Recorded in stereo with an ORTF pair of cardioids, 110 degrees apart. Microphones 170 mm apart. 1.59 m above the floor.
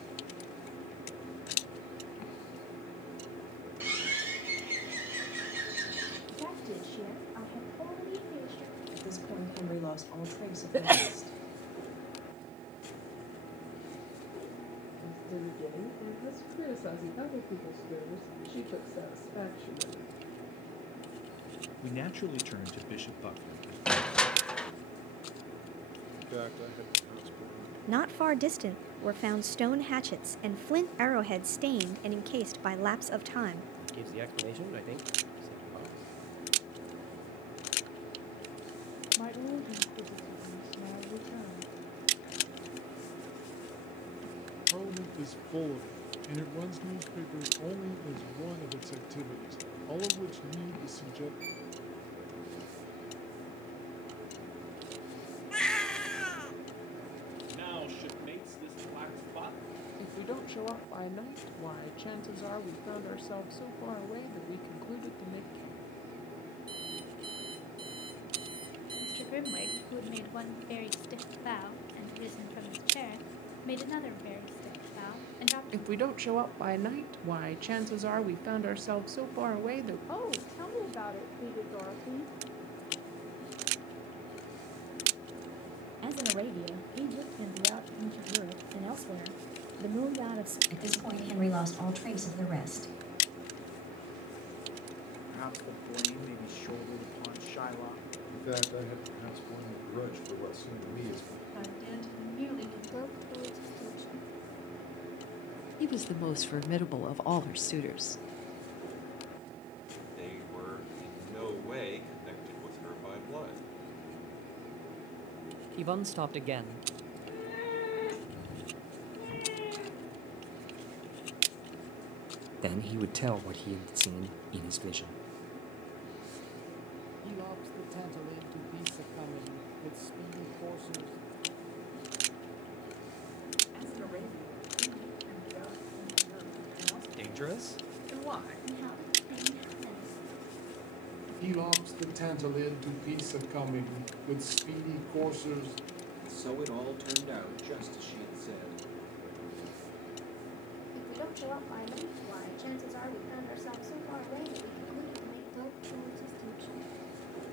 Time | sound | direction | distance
3.8 | a bird | 10° right | 4 m
6.3 | a woman speaking | 5° left | 4 m
8.9 | a woman speaking | 20° left | 3 m
10.7 | a sneeze | 15° right | 0.5 m
15.0 | a woman speaking | 30° left | 2 m
21.8 | a man speaking | 45° left | 1.0 m
23.9 | crushing | 5° left | 0.7 m
26.2 | a man speaking | 40° right | 0.7 m
27.9 | a woman speaking | 60° right | 0.5 m
33.8 | a man speaking | 55° right | 0.7 m
39.2 | a woman speaking | 50° left | 1.0 m
44.7 | a man speaking | straight ahead | 0.8 m
51.4 | a violin | 50° right | 3 m
55.5 | a baby crying | 5° left | 1.3 m
57.5 | a man speaking | 45° right | 3 m
60.0 | a woman speaking | 30° left | 1.1 m
66.7 | an alarm clock | 30° right | 2.5 m
69.0 | a woman speaking | 60° left | 1.4 m
75.7 | a woman speaking | 60° right | 1.0 m
80.1 | a woman speaking | 15° left | 1.1 m
86.0 | a woman speaking | 35° right | 1.5 m
90.7 | a woman speaking | straight ahead | 5.5 m
95.3 | a man speaking | 65° left | 1.8 m
98.3 | a man speaking | 55° left | 3.5 m
101.5 | a woman speaking | 5° left | 5.5 m
102.9 | a woman speaking | 20° left | 1.1 m
105.8 | a woman speaking | 50° left | 0.8 m
110.2 | a man speaking | straight ahead | 5 m
115.8 | a man speaking | 45° right | 0.6 m
117.1 | a cat meowing | 65° left | 2.5 m
122.6 | a man speaking | 30° right | 0.7 m
127.2 | a man speaking | 35° right | 0.9 m
133.7 | a woman speaking | straight ahead | 5 m
137.2 | a man speaking | straight ahead | 1.5 m
138.6 | a woman speaking | 60° right | 2.5 m
141.4 | a man speaking | 60° right | 3 m
146.2 | a man speaking | 35° right | 3 m
150.9 | a woman speaking | 20° left | 4.5 m
155.5 | a woman speaking | 50° right | 1.7 m